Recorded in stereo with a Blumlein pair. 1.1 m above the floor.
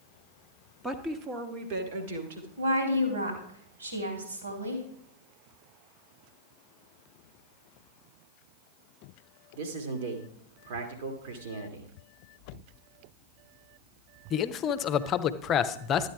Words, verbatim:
But before we bid adieu to the... Why do you rock? She asked slowly. This is indeed practical Christianity. The influence of a public press thus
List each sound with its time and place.
0.8 s a woman speaking: 10° right, 1.2 m; by 2.5 s 60° right, 2.5 m
2.6 s a woman speaking: 70° right, 3.5 m
9.6 s a man speaking: 50° right, 1.9 m
14.3 s a man speaking: 30° left, 0.7 m